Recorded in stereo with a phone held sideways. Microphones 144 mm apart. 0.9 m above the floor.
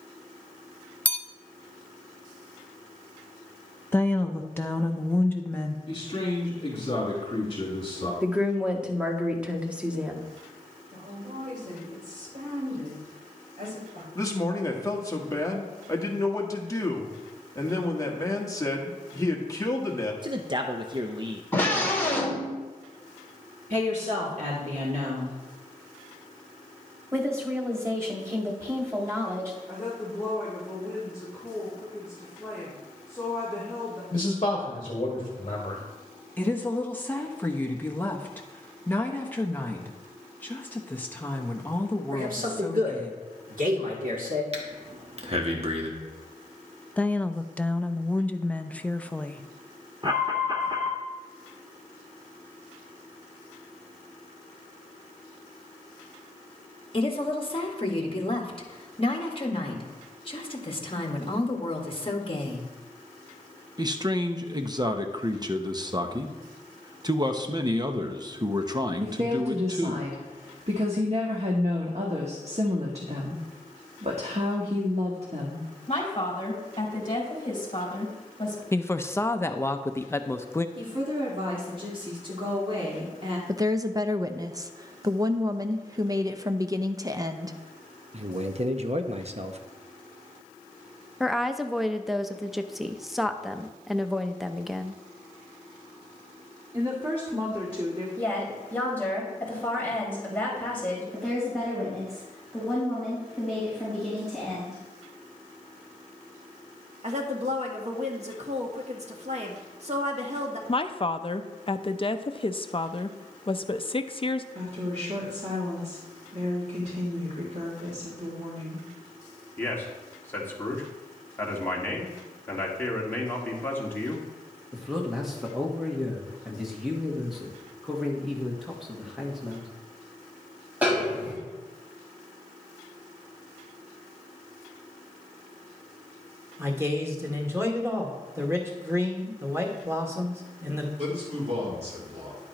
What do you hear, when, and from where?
1.1 s a bell: 15° left (ahead or behind), 0.6 m
3.9 s a woman speaking: 15° left (ahead or behind), 0.6 m
5.9 s a man speaking: 35° left (ahead or behind), 4 m
8.2 s a woman speaking: 10° right (ahead or behind), 1.3 m
10.9 s a woman speaking: 70° right (ahead or behind), 4.5 m
14.2 s a man speaking: 20° left (ahead or behind), 1.5 m
20.2 s a man speaking: 35° right (ahead or behind), 0.7 m
21.5 s a scream: 15° left (ahead or behind), 2.5 m
23.7 s a woman speaking: 55° right (ahead or behind), 3 m
27.1 s a woman speaking: 20° right (ahead or behind), 2 m
29.7 s a woman speaking: 5° right (ahead or behind), 3.5 m
34.1 s a man speaking: 40° left (ahead or behind), 1.8 m
36.4 s a woman speaking: 10° left (ahead or behind), 1.0 m
42.1 s a man speaking: 70° right (ahead or behind), 3 m
44.5 s breathing: 45° right (ahead or behind), 1.3 m
47.0 s a woman speaking: 10° left (ahead or behind), 0.5 m
50.0 s an alarm: 35° right (ahead or behind), 1.3 m
56.9 s a woman speaking: 40° left (ahead or behind), 1.6 m
63.8 s a man speaking: 30° right (ahead or behind), 0.8 m
69.0 s a woman speaking: 45° right (ahead or behind), 1.3 m
75.9 s a woman speaking: 35° left (ahead or behind), 4 m
78.7 s a man speaking: 20° left (ahead or behind), 0.5 m
80.8 s a woman speaking: 35° right (ahead or behind), 2 m
83.5 s a woman speaking: 25° right (ahead or behind), 0.6 m
88.1 s a man speaking: 50° right (ahead or behind), 0.7 m
91.2 s a woman speaking: centre (ahead or behind), 0.6 m
96.7 s a woman speaking: 30° right (ahead or behind), 2 m
98.2 s a woman speaking: 15° left (ahead or behind), 4 m
101.1 s a woman speaking: centre (ahead or behind), 4 m
107.0 s a woman speaking: 50° right (ahead or behind), 1.5 m
110.7 s a woman speaking: 40° left (ahead or behind), 0.5 m
114.5 s a woman speaking: 55° right (ahead or behind), 3.5 m
119.6 s a man speaking: 15° left (ahead or behind), 2 m
124.7 s a man speaking: centre (ahead or behind), 1.3 m
130.8 s a snare drum: 10° right (ahead or behind), 4.5 m
136.6 s a man speaking: 20° right (ahead or behind), 1.6 m
141.0 s a man speaking: 45° right (ahead or behind), 3.5 m